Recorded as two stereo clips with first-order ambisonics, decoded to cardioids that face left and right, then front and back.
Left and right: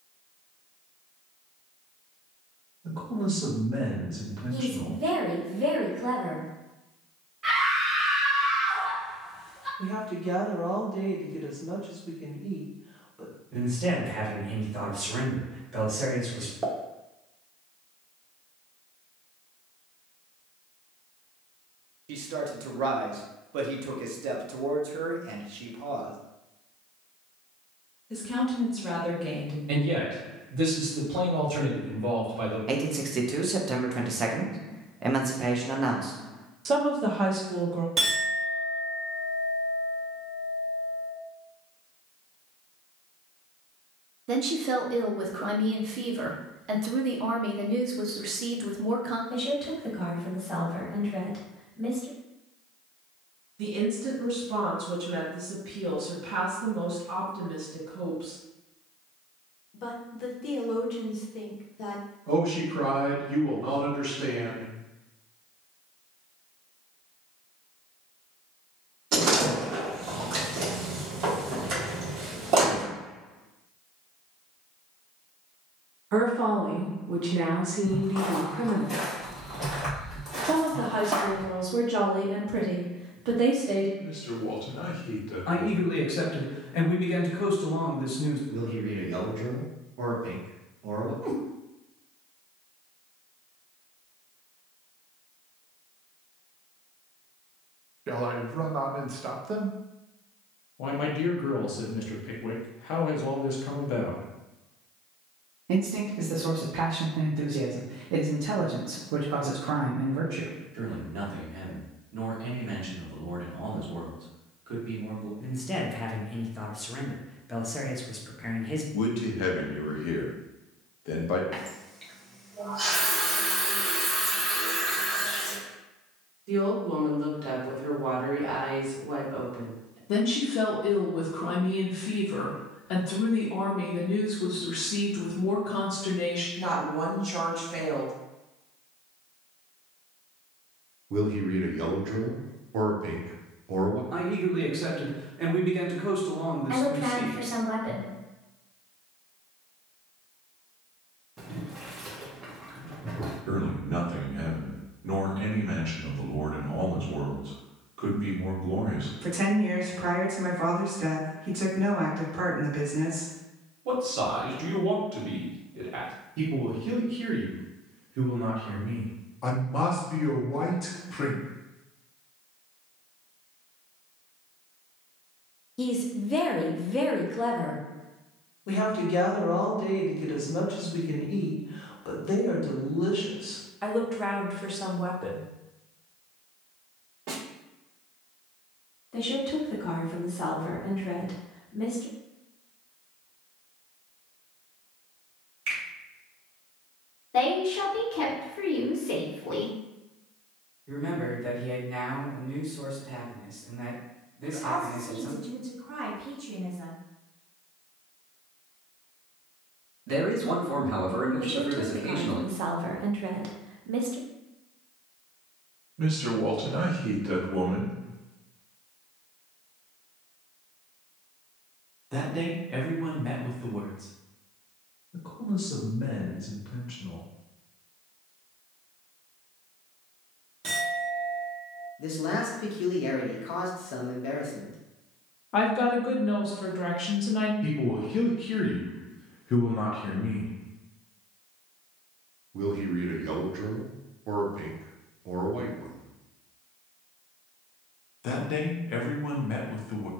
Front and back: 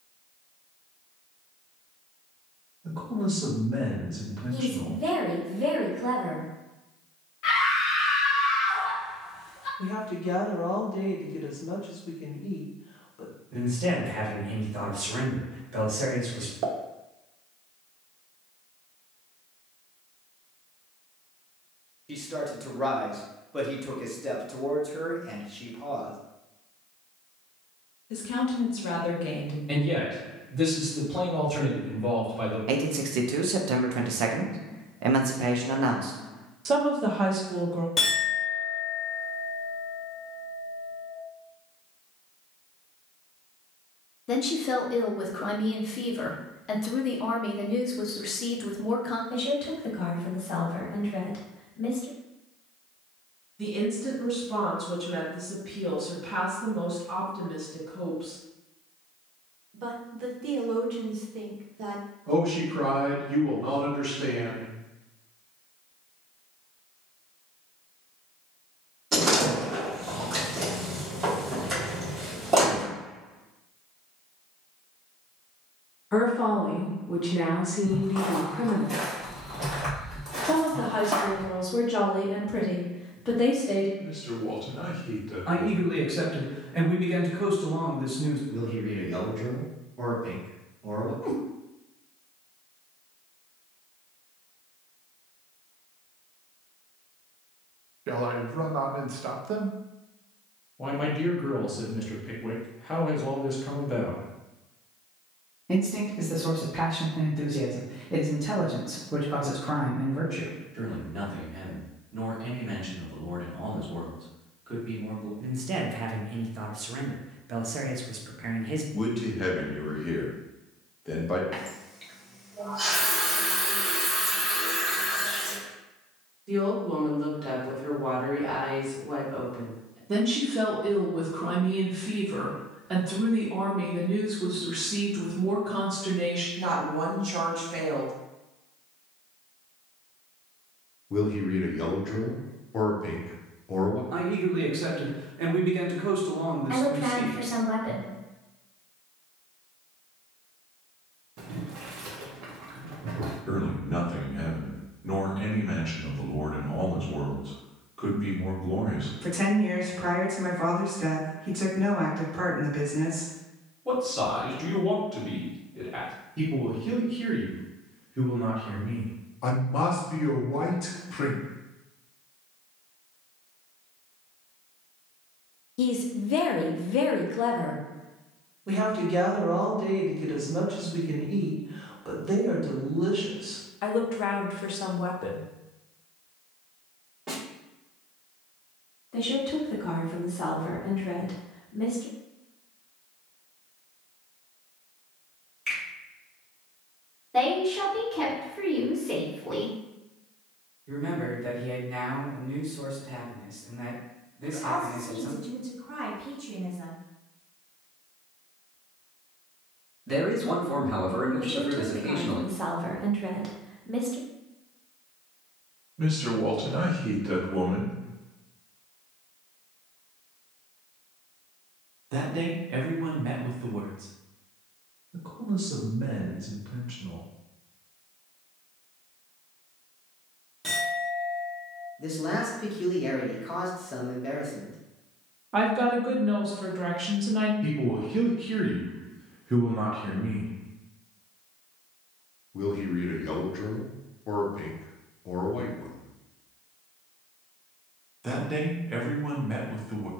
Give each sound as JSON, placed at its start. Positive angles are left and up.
{"t": 2.8, "sound": "a man speaking", "azimuth_deg": -125, "distance_m": 1.4}
{"t": 4.5, "sound": "a woman speaking", "azimuth_deg": -120, "distance_m": 1.4}
{"t": 7.4, "sound": "a scream", "azimuth_deg": -15, "distance_m": 0.7}
{"t": 9.8, "sound": "a woman speaking", "azimuth_deg": -15, "distance_m": 0.8}
{"t": 13.5, "sound": "a man speaking", "azimuth_deg": -150, "distance_m": 1.5}
{"t": 16.6, "sound": "a pop", "azimuth_deg": -155, "distance_m": 0.6}
{"t": 22.1, "sound": "a man speaking", "azimuth_deg": -90, "distance_m": 0.6}
{"t": 28.1, "sound": "a woman speaking", "azimuth_deg": 5, "distance_m": 0.9}
{"t": 29.7, "sound": "a man speaking", "azimuth_deg": -95, "distance_m": 1.4}
{"t": 32.7, "sound": "a man speaking", "azimuth_deg": -155, "distance_m": 0.5}
{"t": 36.6, "sound": "a woman speaking", "azimuth_deg": -135, "distance_m": 0.6}
{"t": 38.0, "sound": "a clink", "azimuth_deg": -55, "distance_m": 0.7}
{"t": 44.3, "sound": "a woman speaking", "azimuth_deg": -55, "distance_m": 0.5}
{"t": 49.3, "sound": "a woman speaking", "azimuth_deg": 20, "distance_m": 1.2}
{"t": 53.6, "sound": "a woman speaking", "azimuth_deg": -95, "distance_m": 1.7}
{"t": 59.7, "sound": "a woman speaking", "azimuth_deg": 140, "distance_m": 0.7}
{"t": 62.3, "sound": "a man speaking", "azimuth_deg": -110, "distance_m": 1.6}
{"t": 69.1, "sound": "a door slam", "azimuth_deg": -115, "distance_m": 1.4}
{"t": 76.1, "sound": "a woman speaking", "azimuth_deg": -70, "distance_m": 0.9}
{"t": 77.9, "sound": "footsteps", "azimuth_deg": 80, "distance_m": 1.6}
{"t": 80.4, "sound": "a woman speaking", "azimuth_deg": -75, "distance_m": 0.6}
{"t": 84.0, "sound": "a man speaking", "azimuth_deg": 90, "distance_m": 1.0}
{"t": 85.5, "sound": "a man speaking", "azimuth_deg": 100, "distance_m": 1.2}
{"t": 88.5, "sound": "a man speaking", "azimuth_deg": -105, "distance_m": 1.0}
{"t": 91.2, "sound": "a cat meowing", "azimuth_deg": -70, "distance_m": 1.2}
{"t": 98.1, "sound": "a man speaking", "azimuth_deg": -145, "distance_m": 0.6}
{"t": 100.8, "sound": "a man speaking", "azimuth_deg": 75, "distance_m": 0.7}
{"t": 105.7, "sound": "a man speaking", "azimuth_deg": -95, "distance_m": 0.6}
{"t": 110.7, "sound": "a man speaking", "azimuth_deg": -115, "distance_m": 1.3}
{"t": 115.4, "sound": "a man speaking", "azimuth_deg": 170, "distance_m": 0.5}
{"t": 118.9, "sound": "a man speaking", "azimuth_deg": 75, "distance_m": 0.7}
{"t": 121.5, "sound": "a running tap", "azimuth_deg": -140, "distance_m": 0.7}
{"t": 126.5, "sound": "a woman speaking", "azimuth_deg": -115, "distance_m": 1.4}
{"t": 130.1, "sound": "a woman speaking", "azimuth_deg": 115, "distance_m": 0.7}
{"t": 136.6, "sound": "a woman speaking", "azimuth_deg": -150, "distance_m": 1.7}
{"t": 141.1, "sound": "a man speaking", "azimuth_deg": -60, "distance_m": 0.6}
{"t": 144.1, "sound": "a man speaking", "azimuth_deg": -160, "distance_m": 0.9}
{"t": 146.7, "sound": "a woman speaking", "azimuth_deg": -115, "distance_m": 1.5}
{"t": 151.4, "sound": "boiling", "azimuth_deg": -160, "distance_m": 0.7}
{"t": 153.5, "sound": "a man speaking", "azimuth_deg": -105, "distance_m": 1.2}
{"t": 159.2, "sound": "a woman speaking", "azimuth_deg": -120, "distance_m": 1.6}
{"t": 163.8, "sound": "a man speaking", "azimuth_deg": -95, "distance_m": 1.4}
{"t": 166.4, "sound": "a man speaking", "azimuth_deg": -110, "distance_m": 1.1}
{"t": 169.4, "sound": "a man speaking", "azimuth_deg": 35, "distance_m": 0.8}
{"t": 175.8, "sound": "a woman speaking", "azimuth_deg": 20, "distance_m": 0.5}
{"t": 178.7, "sound": "a woman speaking", "azimuth_deg": 105, "distance_m": 1.1}
{"t": 183.8, "sound": "a woman speaking", "azimuth_deg": -10, "distance_m": 0.6}
{"t": 187.3, "sound": "a snare drum", "azimuth_deg": -110, "distance_m": 1.3}
{"t": 189.1, "sound": "a woman speaking", "azimuth_deg": 45, "distance_m": 0.9}
{"t": 195.7, "sound": "a finger snap", "azimuth_deg": -100, "distance_m": 1.5}
{"t": 197.3, "sound": "a woman speaking", "azimuth_deg": 95, "distance_m": 1.0}
{"t": 200.9, "sound": "a man speaking", "azimuth_deg": -150, "distance_m": 1.5}
{"t": 204.4, "sound": "a woman speaking", "azimuth_deg": -155, "distance_m": 1.7}
{"t": 210.1, "sound": "a man speaking", "azimuth_deg": -105, "distance_m": 1.6}
{"t": 211.4, "sound": "a woman speaking", "azimuth_deg": -100, "distance_m": 0.7}
{"t": 216.0, "sound": "a man speaking", "azimuth_deg": -120, "distance_m": 1.2}
{"t": 222.1, "sound": "a man speaking", "azimuth_deg": -175, "distance_m": 0.7}
{"t": 225.1, "sound": "a man speaking", "azimuth_deg": 150, "distance_m": 0.8}
{"t": 230.6, "sound": "a clink", "azimuth_deg": -100, "distance_m": 1.0}
{"t": 232.0, "sound": "a man speaking", "azimuth_deg": 70, "distance_m": 0.7}
{"t": 235.5, "sound": "a woman speaking", "azimuth_deg": 120, "distance_m": 0.6}
{"t": 237.6, "sound": "a man speaking", "azimuth_deg": 115, "distance_m": 0.5}
{"t": 242.5, "sound": "a man speaking", "azimuth_deg": -50, "distance_m": 0.5}
{"t": 248.2, "sound": "a man speaking", "azimuth_deg": 100, "distance_m": 0.6}